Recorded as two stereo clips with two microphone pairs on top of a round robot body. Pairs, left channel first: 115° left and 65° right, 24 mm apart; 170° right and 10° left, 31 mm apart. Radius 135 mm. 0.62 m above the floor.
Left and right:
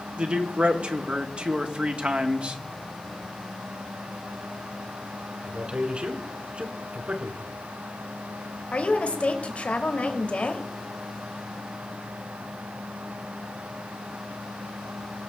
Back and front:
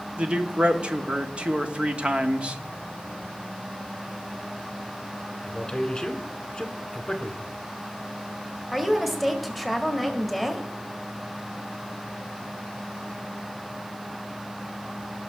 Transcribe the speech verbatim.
The Duke wrote to her two or three times. I'll tell you to shoot. Shoot. Go quickly. Are you in a state to travel night and day?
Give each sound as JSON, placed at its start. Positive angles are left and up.
{"t": 0.2, "sound": "a man speaking", "azimuth_deg": -45, "distance_m": 1.5}
{"t": 5.4, "sound": "a man speaking", "azimuth_deg": -100, "distance_m": 2.5}
{"t": 8.7, "sound": "a woman speaking", "azimuth_deg": 105, "distance_m": 1.8}